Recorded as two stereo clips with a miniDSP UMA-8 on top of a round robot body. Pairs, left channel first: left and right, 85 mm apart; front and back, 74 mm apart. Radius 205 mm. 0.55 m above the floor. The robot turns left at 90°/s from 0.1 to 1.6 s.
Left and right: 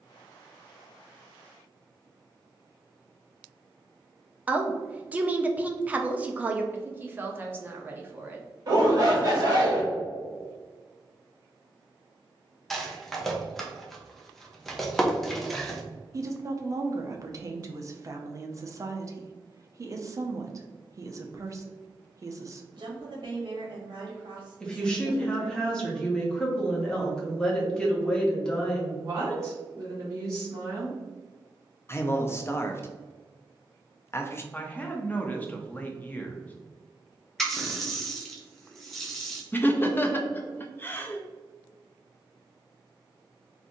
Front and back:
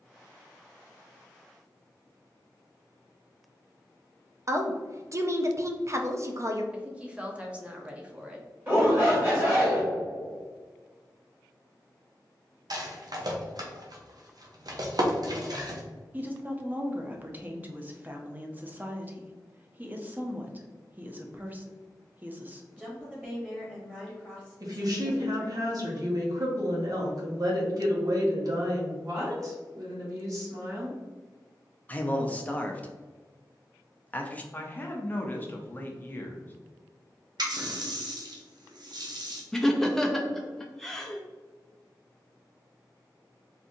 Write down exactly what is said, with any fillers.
Oh, do you mean the pink pebbles you call your... I think he felt I was not ready for it. He does not longer appertain to his family and society. He is somewhat. He is a person. He is a... Jump on the bay mare and ride across... If you shoot haphazard, you may cripple an elk and let it get away to die in... What? With an amused smile. I am almost starved. After... I have noticed of late years...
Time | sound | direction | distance
4.5 | a woman speaking | 155° right | 0.7 m
6.7 | a woman speaking | 125° right | 0.9 m
8.7 | a shout | 120° right | 2.0 m
12.7 | a rattle | 175° left | 0.8 m
16.1 | a woman speaking | 120° right | 0.8 m
22.7 | a woman speaking | 110° right | 1.4 m
24.6 | a woman speaking | 170° left | 1.3 m
29.0 | a woman speaking | 140° right | 1.9 m
31.9 | a man speaking | 55° left | 0.8 m
34.5 | a man speaking | 35° left | 0.9 m
37.4 | a running tap | 175° left | 0.9 m
39.5 | laughter | 75° left | 0.7 m